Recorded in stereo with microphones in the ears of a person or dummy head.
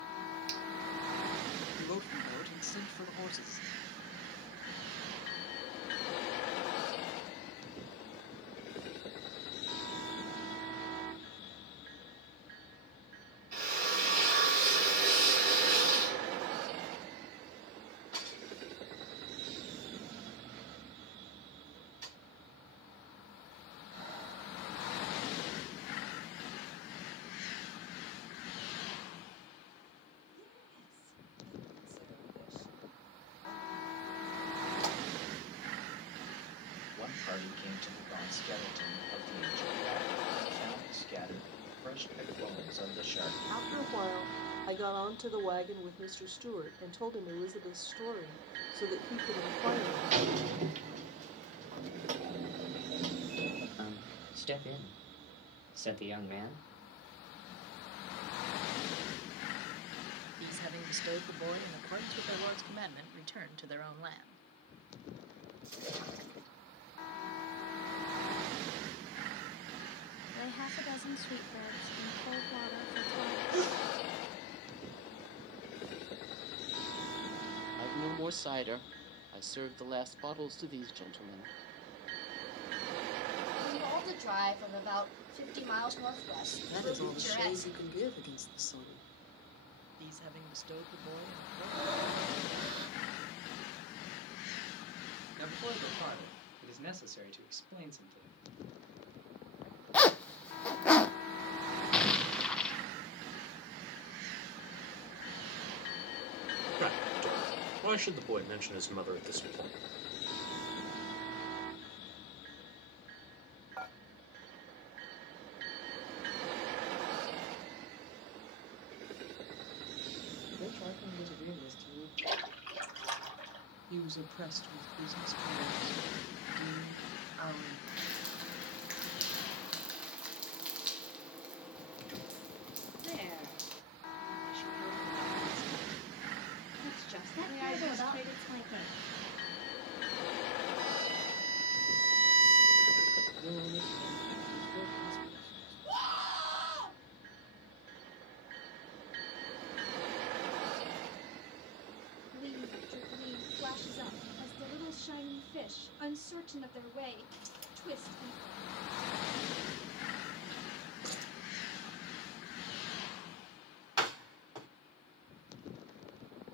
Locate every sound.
0.5 s a finger snap: 60° right (ahead or behind), 0.6 m
1.8 s a man speaking: 65° left (ahead or behind), 1.0 m
13.5 s a drill: 45° right (ahead or behind), 5.5 m
18.1 s breaking glass: 45° right (ahead or behind), 5 m
23.9 s breathing: 40° right (ahead or behind), 4.5 m
30.3 s a woman speaking: 25° right (ahead or behind), 4 m
34.8 s a pop: 45° right (ahead or behind), 3.5 m
37.0 s a man speaking: 45° right (ahead or behind), 4.5 m
43.5 s a woman speaking: 20° right (ahead or behind), 1.0 m
49.6 s a sliding door: 40° right (ahead or behind), 0.7 m
53.8 s a man speaking: 45° right (ahead or behind), 2.5 m
60.4 s a man speaking: 60° right (ahead or behind), 0.7 m
65.6 s a splash: 20° right (ahead or behind), 5.5 m
70.3 s a woman speaking: 55° left (ahead or behind), 0.7 m
73.5 s a sneeze: 65° right (ahead or behind), 0.6 m
77.8 s a woman speaking: 25° right (ahead or behind), 0.5 m
83.5 s a woman speaking: 50° right (ahead or behind), 3 m
86.7 s a woman speaking: 75° left (ahead or behind), 1.2 m
90.0 s a man speaking: 50° right (ahead or behind), 0.6 m
91.7 s breathing: 25° right (ahead or behind), 3 m
95.4 s a man speaking: 50° right (ahead or behind), 2.5 m
99.9 s a zipper: 5° left (ahead or behind), 0.6 m
101.9 s an explosion: 5° left (ahead or behind), 0.7 m
106.8 s a man speaking: 40° right (ahead or behind), 1.5 m
113.8 s dishes clattering: 10° right (ahead or behind), 2 m
120.6 s a man speaking: 35° right (ahead or behind), 4 m
122.2 s a splash: 40° right (ahead or behind), 6 m
123.9 s a woman speaking: 75° right (ahead or behind), 1.8 m
127.9 s dripping: 10° right (ahead or behind), 0.7 m
133.0 s a woman speaking: 10° right (ahead or behind), 3.5 m
137.4 s a woman speaking: 45° right (ahead or behind), 1.9 m
140.8 s a violin: 35° right (ahead or behind), 2 m
143.4 s a man speaking: 40° right (ahead or behind), 4 m
145.8 s a scream: 40° right (ahead or behind), 2 m
152.3 s a woman speaking: 40° right (ahead or behind), 3.5 m
157.3 s footsteps: 35° right (ahead or behind), 3.5 m
164.0 s a door slam: 25° right (ahead or behind), 5 m